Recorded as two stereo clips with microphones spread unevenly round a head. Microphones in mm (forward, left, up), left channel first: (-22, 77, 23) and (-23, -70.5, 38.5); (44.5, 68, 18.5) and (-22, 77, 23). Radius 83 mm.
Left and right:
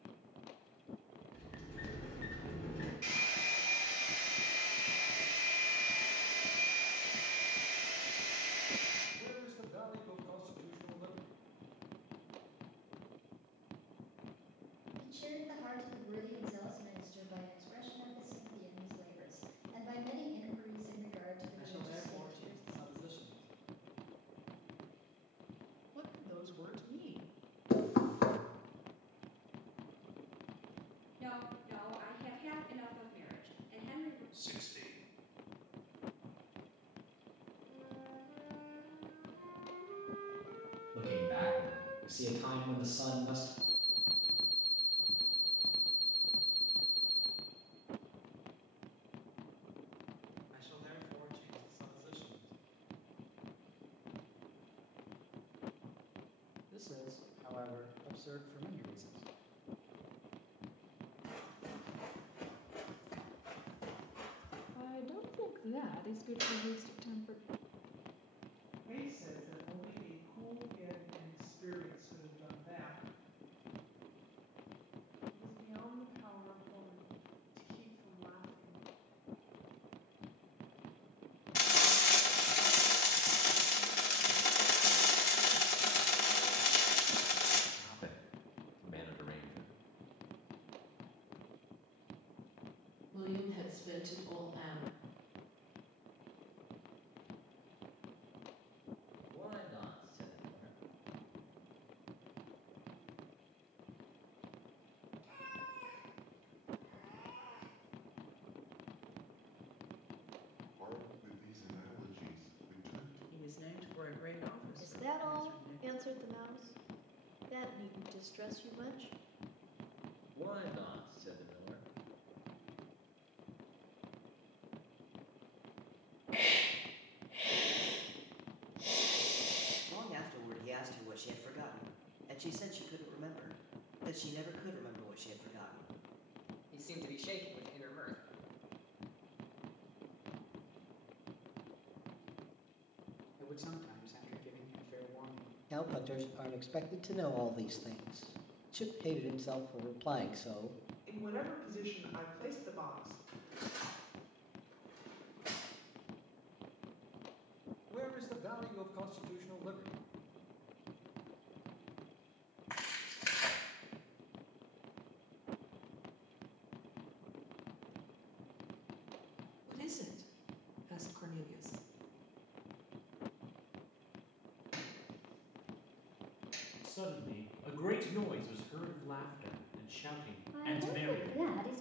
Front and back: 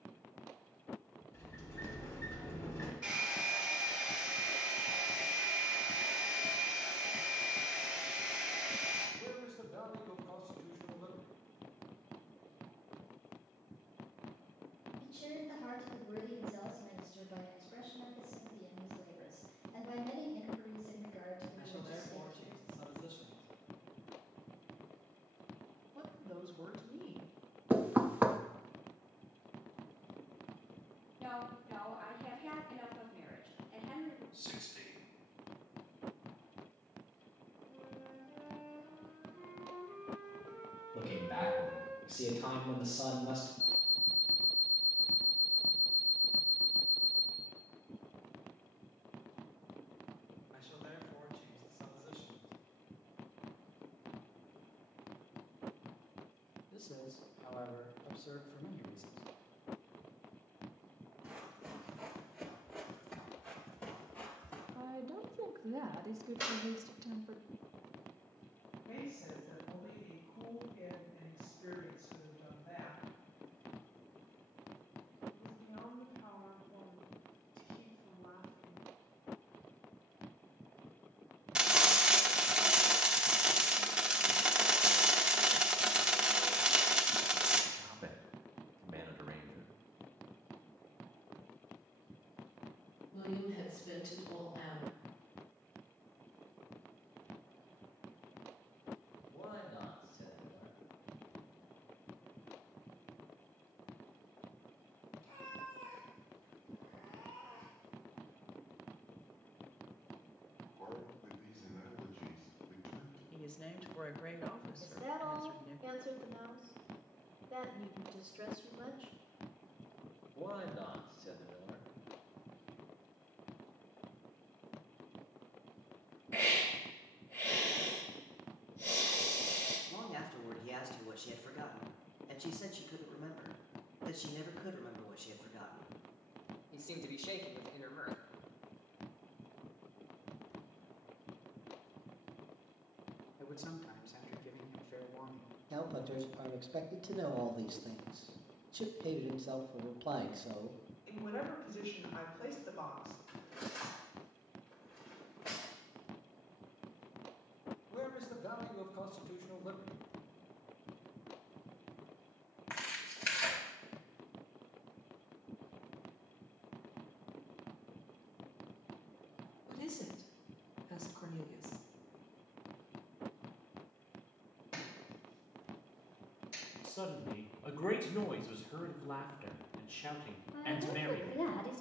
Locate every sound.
1.3 s a sliding door: 30° left, 1.4 m
3.0 s a hair dryer: 105° right, 2 m
9.2 s a man speaking: 75° right, 3 m
15.0 s a woman speaking: 55° right, 1.8 m
21.6 s a man speaking: 30° right, 3.5 m
25.9 s a woman speaking: 125° right, 1.0 m
27.7 s knocking: 110° left, 0.5 m
31.2 s a woman speaking: 105° right, 2.5 m
34.3 s a man speaking: 55° right, 4 m
37.7 s a flute: 105° right, 2 m
40.9 s a man speaking: 60° right, 1.9 m
43.6 s an alarm clock: 5° right, 3 m
50.5 s a man speaking: 70° right, 1.7 m
56.7 s a man speaking: 20° right, 1.1 m
61.2 s running footsteps: 150° right, 1.7 m; by 64.7 s 35° left, 2 m
64.8 s a woman speaking: 140° left, 0.6 m
66.4 s a clap: 90° right, 2 m
68.9 s a woman speaking: 10° right, 2.5 m
75.3 s a woman speaking: 30° right, 2 m
81.5 s frying: 105° left, 0.9 m
87.7 s a man speaking: 150° left, 0.9 m
93.1 s a woman speaking: 30° right, 4 m
99.3 s a man speaking: 5° right, 4 m
105.2 s a cat meowing: 15° right, 3 m
110.8 s a man speaking: 50° right, 1.9 m
113.3 s a woman speaking: 65° left, 1.0 m
114.8 s a woman speaking: 130° right, 0.8 m
120.3 s a man speaking: 65° right, 0.9 m
126.3 s a hiss: 35° left, 2 m
129.9 s a man speaking: 45° right, 1.2 m
136.7 s a man speaking: 20° left, 1.3 m
143.4 s a man speaking: 25° left, 1.4 m
145.7 s a man speaking: 170° left, 0.7 m
151.1 s a woman speaking: 20° right, 2.5 m
153.3 s cutlery clinking: 65° right, 1.5 m
157.9 s a man speaking: straight ahead, 1.5 m
162.7 s tearing paper: 15° left, 1.2 m
169.7 s a woman speaking: 40° right, 1.1 m
174.7 s chopping: 60° right, 2.5 m
176.8 s a man speaking: 30° left, 1.2 m
180.5 s a woman speaking: 15° right, 1.1 m